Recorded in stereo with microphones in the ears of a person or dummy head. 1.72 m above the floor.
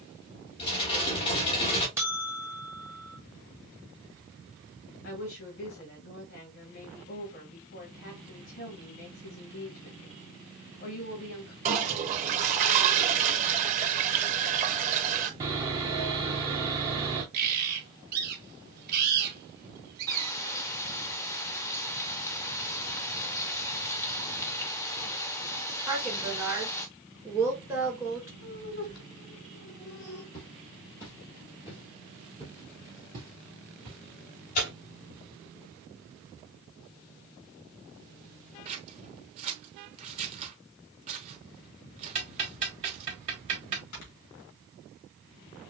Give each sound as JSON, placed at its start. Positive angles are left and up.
{"t": 0.6, "sound": "dishes clattering", "side_deg": 30, "distance_m": 1.4}
{"t": 2.0, "sound": "a buzzer", "side_deg": -20, "distance_m": 0.9}
{"t": 5.0, "sound": "a woman speaking", "side_deg": 60, "distance_m": 2.0}
{"t": 11.7, "sound": "a toilet flushing", "side_deg": -45, "distance_m": 1.0}
{"t": 15.4, "sound": "sawing", "side_deg": -20, "distance_m": 0.6}
{"t": 17.3, "sound": "a bird", "side_deg": -55, "distance_m": 1.4}
{"t": 20.1, "sound": "frying", "side_deg": 15, "distance_m": 0.6}
{"t": 25.9, "sound": "a woman speaking", "side_deg": -5, "distance_m": 2.0}
{"t": 28.4, "sound": "laughter", "side_deg": 65, "distance_m": 2.0}
{"t": 30.3, "sound": "footsteps", "side_deg": 20, "distance_m": 3.0}
{"t": 34.5, "sound": "tearing paper", "side_deg": 45, "distance_m": 3.5}
{"t": 38.6, "sound": "scissors", "side_deg": -40, "distance_m": 0.9}
{"t": 42.1, "sound": "ticking", "side_deg": -45, "distance_m": 1.9}
{"t": 43.9, "sound": "snoring", "side_deg": 55, "distance_m": 3.0}